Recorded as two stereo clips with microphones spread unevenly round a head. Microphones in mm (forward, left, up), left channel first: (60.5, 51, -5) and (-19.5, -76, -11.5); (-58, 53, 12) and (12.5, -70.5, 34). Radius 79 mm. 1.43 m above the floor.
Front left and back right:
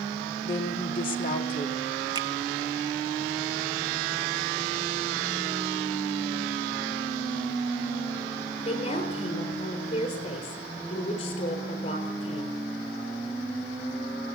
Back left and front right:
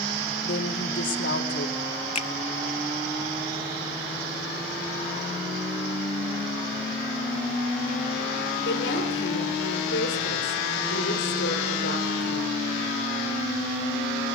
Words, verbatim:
Then he dismounted. The man came, bracelets, and which were enough.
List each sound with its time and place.
0.4 s a woman speaking: 105° left, 2.5 m
2.1 s a finger snap: 170° left, 1.2 m
8.7 s a woman speaking: 115° left, 6.5 m